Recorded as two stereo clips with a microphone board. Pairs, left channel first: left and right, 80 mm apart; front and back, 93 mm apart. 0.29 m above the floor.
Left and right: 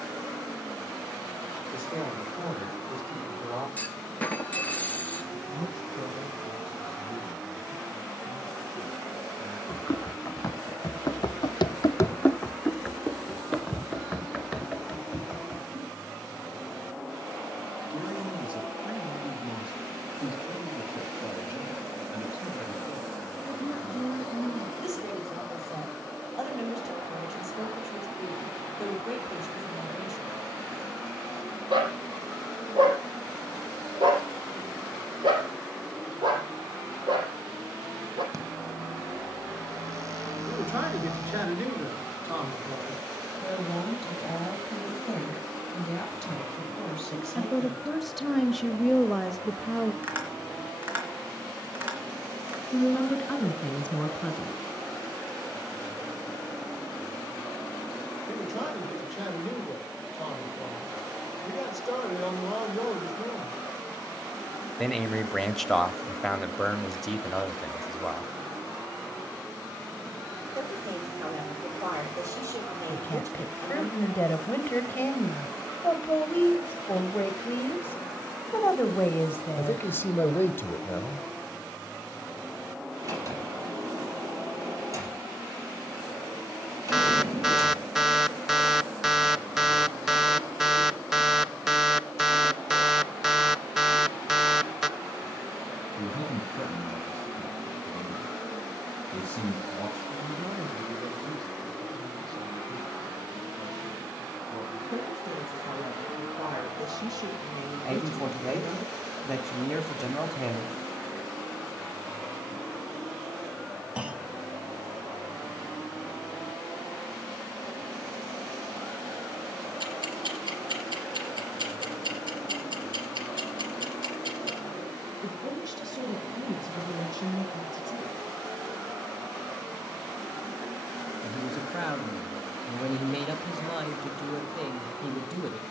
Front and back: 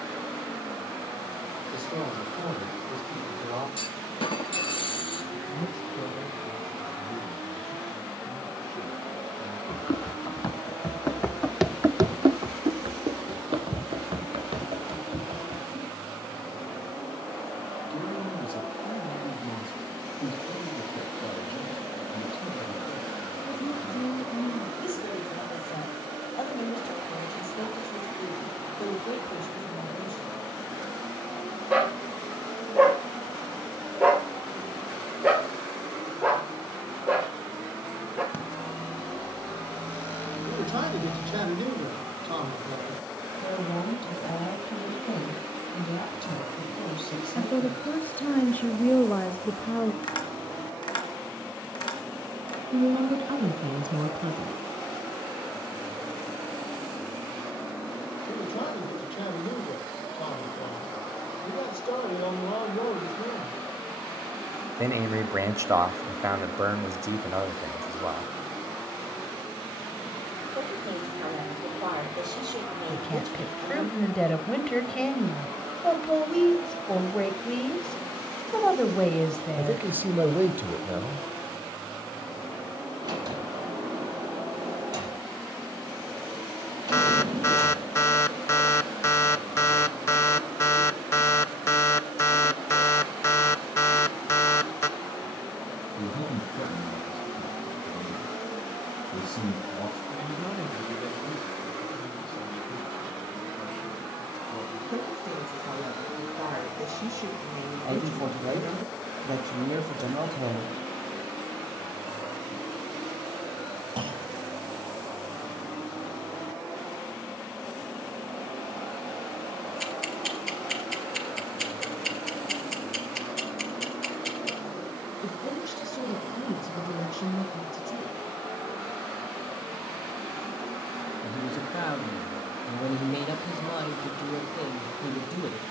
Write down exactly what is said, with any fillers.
Just stay on the corner. Just keep it dropped. Trying to get to Chattanooga, Tom reported. And for the first time, she realized the power. He remembered other things more pleasant. We were trying to get to Chattanooga, Tom reported. We got started on the wrong road this morning. Then Amory branched off and found that Byrne was deep in other things as well. You can't pick fruit in the dead of winter, can you? Or pull weeds, or rake leaves? What other way is there? I think I see my way to it now. There was nothing threatening about this detachment, was there? They seemed off. I was not able to give any reason for continuing to tell you truthfully and answer your questions. What would... Circumstances, however, required that she should remain... eighteen forty-eight, election year for General Taylor. It furnished a sort of clue to the direction they had to take. He was a proud man, and when he made up his mind to do a thing, he would do it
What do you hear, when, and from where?
1.7 s a woman speaking: 150° right, 7 m
3.8 s a clunk: 20° left, 1.0 m
5.3 s a man speaking: 45° right, 4 m
9.7 s running footsteps: 35° left, 2 m; by 15.6 s 165° right, 4 m
15.7 s a giggle: 150° right, 7 m
17.9 s a man speaking: 20° right, 5 m
23.3 s a woman speaking: 15° right, 4 m
24.8 s a woman speaking: 5° right, 8 m
31.7 s a dog barking: 105° right, 3.5 m
38.3 s a microwave: 60° right, 1.7 m
40.5 s a man speaking: 150° right, 4.5 m
43.4 s a woman speaking: 10° left, 5.5 m
47.4 s a woman speaking: 5° left, 0.9 m
50.0 s tapping: 25° right, 3 m
52.7 s a woman speaking: 165° left, 1.9 m
58.3 s a man speaking: straight ahead, 6 m
64.8 s a man speaking: 175° left, 1.1 m
70.5 s a woman speaking: 135° right, 9 m
72.9 s a woman speaking: 70° left, 1.4 m
79.6 s a man speaking: 125° left, 1.1 m
83.0 s a sliding door: 135° right, 6 m
86.9 s an alarm: 10° right, 0.7 m
96.0 s a man speaking: 15° left, 5 m
100.1 s a man speaking: 75° right, 2 m
104.9 s a woman speaking: 125° right, 5 m
107.8 s a man speaking: 170° right, 1.5 m
114.0 s a clunk: 165° right, 0.6 m
119.8 s ticking: 85° right, 3 m
125.2 s a woman speaking: 50° right, 5 m
131.2 s a man speaking: 5° right, 1.3 m